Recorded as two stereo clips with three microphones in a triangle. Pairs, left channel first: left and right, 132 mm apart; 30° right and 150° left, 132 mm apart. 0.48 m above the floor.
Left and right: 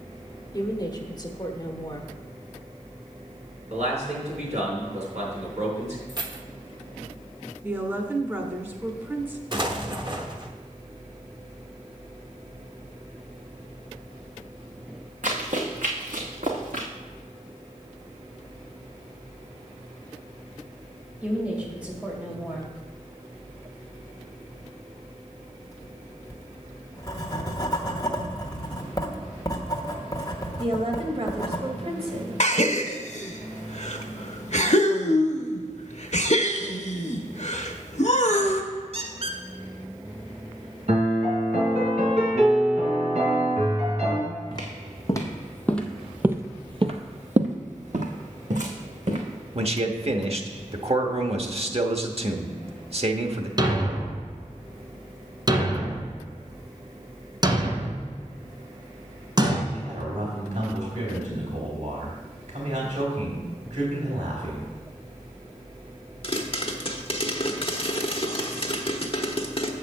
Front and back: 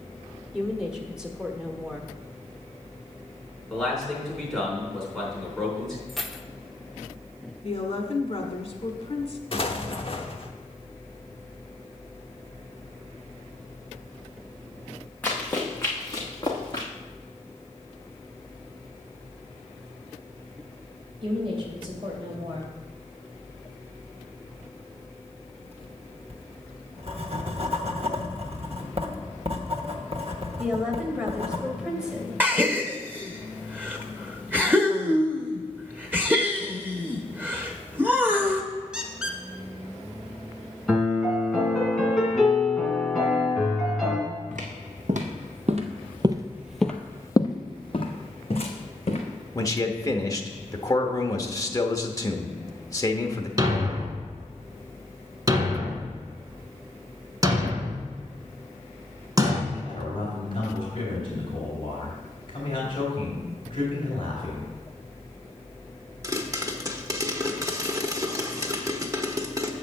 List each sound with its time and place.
0.5 s a woman speaking: 70° left, 1.1 m
3.7 s a man speaking: 120° right, 4 m
6.1 s keys jangling: 115° right, 0.8 m
7.6 s a woman speaking: 25° right, 1.4 m
9.5 s an explosion: 50° right, 1.0 m
15.2 s running footsteps: 110° right, 2.5 m; by 16.9 s 85° right, 3 m
21.2 s a woman speaking: 170° right, 2.5 m
25.6 s writing: 140° left, 1.1 m
30.6 s a woman speaking: 125° right, 1.9 m
32.4 s a gasp: 75° left, 1.0 m
38.9 s a squeak: 125° right, 1.2 m
40.9 s a piano: 115° right, 2 m
44.5 s footsteps: 145° left, 1.7 m; by 49.2 s 65° right, 2 m
49.5 s a man speaking: 85° right, 1.0 m
53.6 s a thud: 145° right, 1.3 m
59.7 s a man speaking: 80° right, 3 m
66.2 s a pop: 100° left, 0.9 m